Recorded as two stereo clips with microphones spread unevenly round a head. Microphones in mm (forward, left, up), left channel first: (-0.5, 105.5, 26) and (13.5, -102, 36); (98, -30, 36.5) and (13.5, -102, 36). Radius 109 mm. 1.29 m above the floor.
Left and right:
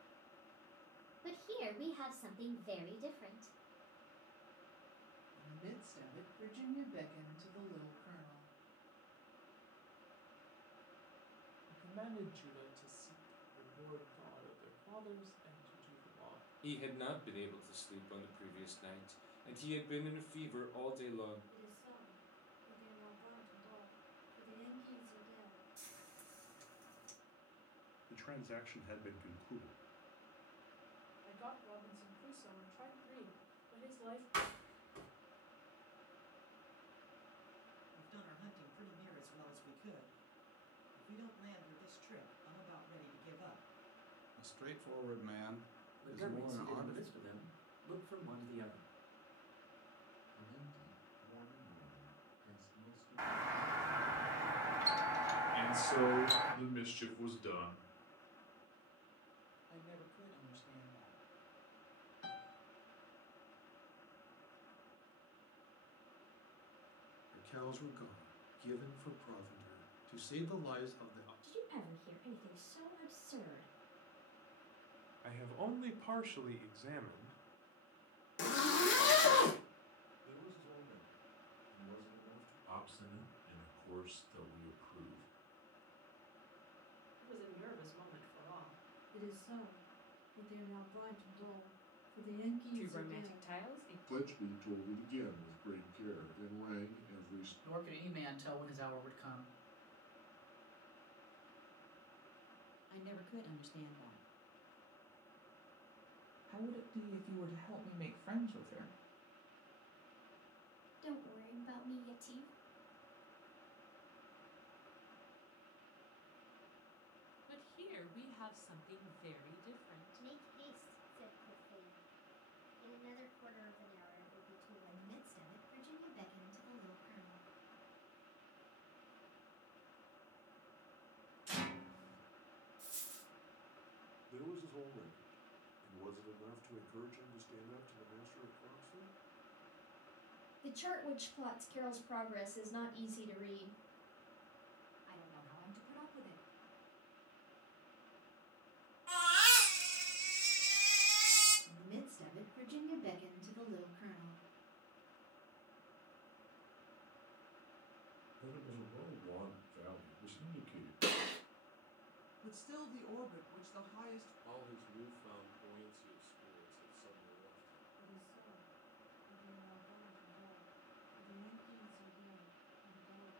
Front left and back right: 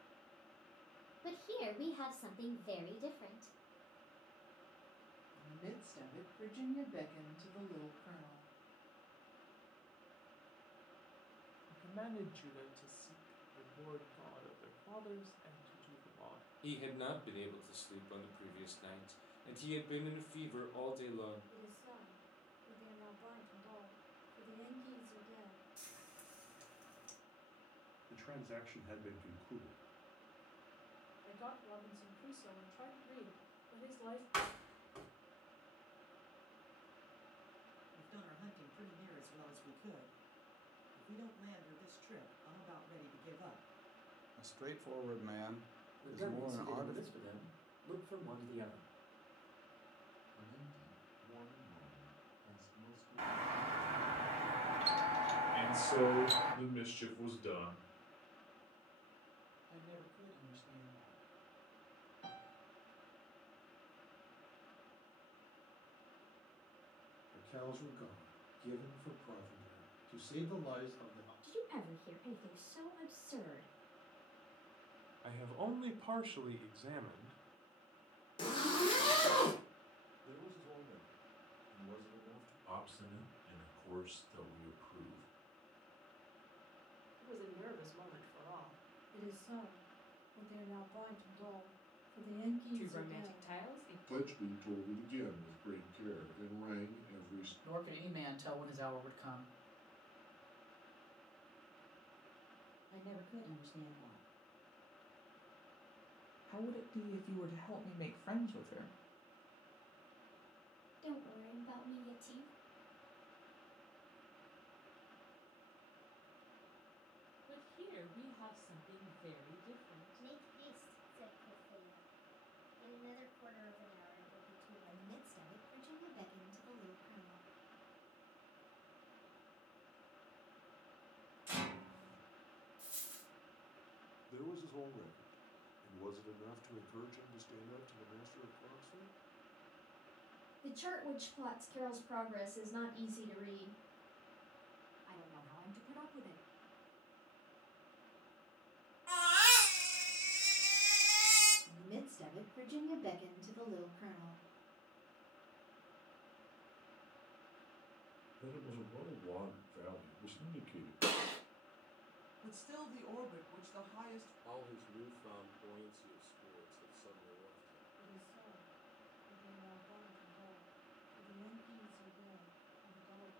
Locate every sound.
1.2 s a woman speaking: 10° right, 0.6 m
5.3 s a woman speaking: 35° right, 0.9 m
11.7 s a woman speaking: 35° right, 0.5 m
16.6 s a man speaking: 40° left, 0.7 m
21.5 s a woman speaking: 75° right, 1.5 m
25.8 s frying: 60° right, 2 m
28.1 s a man speaking: 135° left, 0.6 m
31.2 s a woman speaking: 10° right, 0.9 m
34.3 s a door slam: 55° right, 2.5 m
37.9 s a man speaking: 75° right, 1.9 m
44.4 s a man speaking: 80° right, 0.5 m
46.0 s a man speaking: 90° right, 1.2 m
50.3 s a man speaking: 85° right, 2.5 m
53.2 s a doorbell: 160° right, 0.8 m
55.5 s a man speaking: 65° left, 1.0 m
59.7 s a woman speaking: 170° left, 0.7 m
62.2 s a piano: 100° left, 0.6 m
67.3 s a man speaking: 100° left, 0.6 m
71.4 s a woman speaking: 65° right, 2.0 m
75.2 s a man speaking: 125° right, 0.5 m
78.4 s a zipper: 80° left, 0.6 m
80.2 s a man speaking: 80° right, 1.6 m
82.7 s a man speaking: 50° right, 2 m
87.2 s a woman speaking: 80° right, 1.3 m
89.1 s a woman speaking: 85° right, 2.5 m
92.7 s a woman speaking: 40° left, 0.7 m
94.1 s a man speaking: 70° right, 2.5 m
97.6 s a man speaking: 85° right, 1.7 m
102.9 s a woman speaking: 115° left, 0.6 m
106.5 s a woman speaking: 15° right, 0.5 m
111.0 s a woman speaking: 85° left, 1.0 m
117.5 s a woman speaking: 110° left, 0.5 m
120.2 s a woman speaking: 75° right, 2 m
124.9 s a woman speaking: 100° right, 1.5 m
131.5 s a rattle: 95° right, 1.2 m
132.8 s a dropped coin: 65° right, 2 m
134.3 s a man speaking: 10° right, 0.7 m
140.6 s a woman speaking: 150° left, 1.0 m
145.1 s a woman speaking: 75° right, 1.7 m
149.1 s a baby crying: 70° right, 1.3 m
151.7 s a woman speaking: 90° right, 2 m
158.4 s a man speaking: 60° right, 1.9 m
161.0 s a gunshot: 75° right, 2.5 m
162.4 s a woman speaking: 80° right, 2.5 m
164.4 s a man speaking: 95° right, 2 m
168.0 s a woman speaking: 75° right, 2.5 m